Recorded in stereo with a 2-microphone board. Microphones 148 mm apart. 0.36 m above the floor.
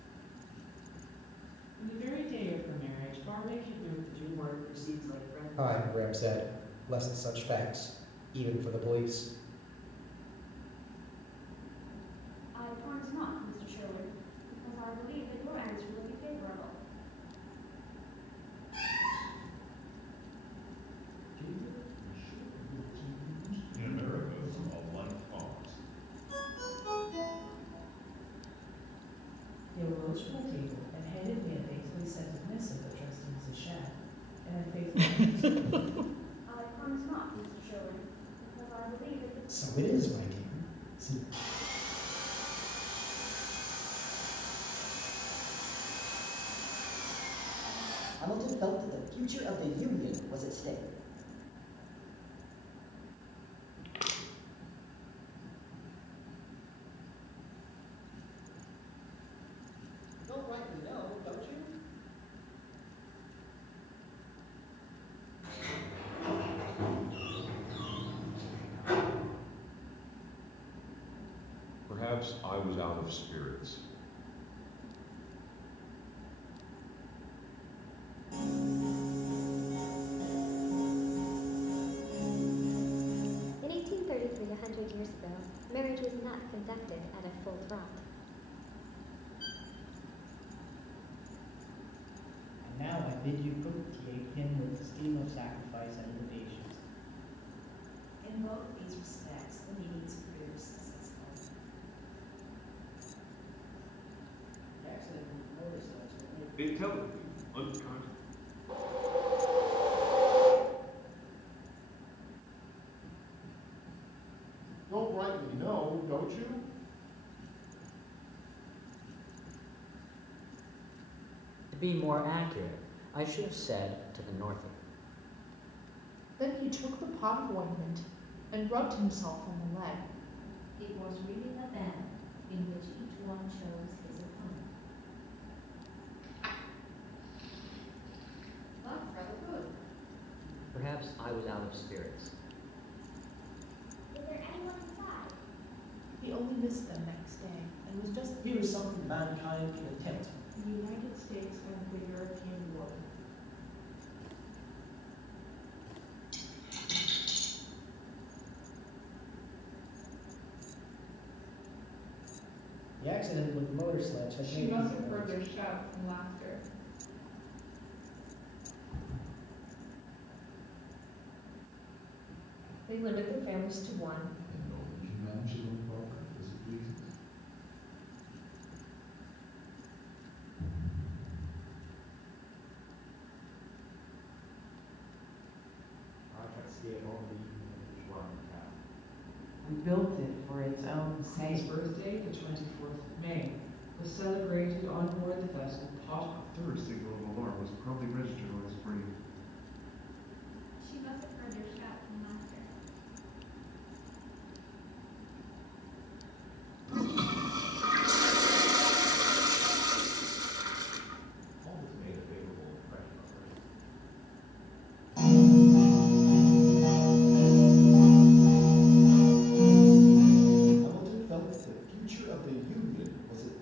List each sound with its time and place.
1.8 s a woman speaking: 65° left (ahead or behind), 3 m; by 4.0 s 35° left (ahead or behind), 4 m
4.1 s a man speaking: 30° left (ahead or behind), 4.5 m
5.6 s a man speaking: 40° right (ahead or behind), 1.3 m
12.5 s a woman speaking: 45° left (ahead or behind), 2.5 m
18.7 s a cat meowing: 40° left (ahead or behind), 3 m
21.4 s a man speaking: 65° left (ahead or behind), 4 m
23.8 s a man speaking: 55° right (ahead or behind), 1.9 m
26.3 s a ringtone: 55° left (ahead or behind), 3 m
29.7 s a woman speaking: 20° left (ahead or behind), 1.8 m
35.0 s a giggle: 45° right (ahead or behind), 0.5 m
36.5 s a woman speaking: 25° left (ahead or behind), 1.5 m
39.5 s a man speaking: 45° left (ahead or behind), 1.9 m
41.3 s sawing: 35° right (ahead or behind), 3 m
48.2 s a man speaking: 30° right (ahead or behind), 1.8 m
53.9 s crushing: 55° left (ahead or behind), 0.7 m
60.3 s a man speaking: 40° left (ahead or behind), 1.9 m
65.4 s a sliding door: 15° left (ahead or behind), 3 m
71.9 s a man speaking: 25° left (ahead or behind), 1.2 m
78.3 s a piano: 65° right (ahead or behind), 1.8 m
83.6 s a woman speaking: 25° left (ahead or behind), 0.8 m
89.4 s a violin: 35° right (ahead or behind), 1.2 m
92.6 s a man speaking: 50° left (ahead or behind), 1.5 m
98.2 s a woman speaking: 55° left (ahead or behind), 2.5 m
104.8 s a man speaking: 45° left (ahead or behind), 3 m
106.6 s a man speaking: 15° left (ahead or behind), 2.5 m
108.7 s a whoosh: 35° right (ahead or behind), 1.1 m
114.9 s a man speaking: 25° right (ahead or behind), 1.9 m
121.7 s a man speaking: 25° right (ahead or behind), 0.9 m
126.4 s a woman speaking: 25° right (ahead or behind), 1.0 m
130.8 s a woman speaking: 60° right (ahead or behind), 4 m
136.2 s keys jangling: 10° right (ahead or behind), 2.5 m
138.8 s a woman speaking: 15° left (ahead or behind), 3 m
140.7 s a man speaking: 10° left (ahead or behind), 0.8 m
144.1 s a woman speaking: 45° left (ahead or behind), 2.0 m
146.2 s a woman speaking: 20° right (ahead or behind), 1.1 m
148.4 s a man speaking: 25° right (ahead or behind), 2.5 m
150.6 s a woman speaking: 20° left (ahead or behind), 3.5 m
156.3 s a dropped coin: 30° left (ahead or behind), 4.5 m
163.0 s a man speaking: 35° left (ahead or behind), 1.6 m
164.4 s a woman speaking: 70° left (ahead or behind), 4 m
168.9 s a thud: 5° right (ahead or behind), 3.5 m
172.9 s a woman speaking: 35° right (ahead or behind), 1.9 m
174.5 s a man speaking: 25° right (ahead or behind), 4 m
180.6 s a thud: 75° left (ahead or behind), 4 m
186.3 s a man speaking: 15° right (ahead or behind), 2.5 m
189.6 s a woman speaking: 10° right (ahead or behind), 2.5 m
191.2 s a woman speaking: 35° left (ahead or behind), 3 m
196.3 s a man speaking: 10° right (ahead or behind), 3 m
200.8 s a woman speaking: 75° left (ahead or behind), 4.5 m
206.9 s a toilet flushing: 25° right (ahead or behind), 0.6 m
211.6 s a man speaking: 15° left (ahead or behind), 4 m
215.2 s a piano: 30° left (ahead or behind), 2.5 m
220.8 s a man speaking: 50° right (ahead or behind), 2.5 m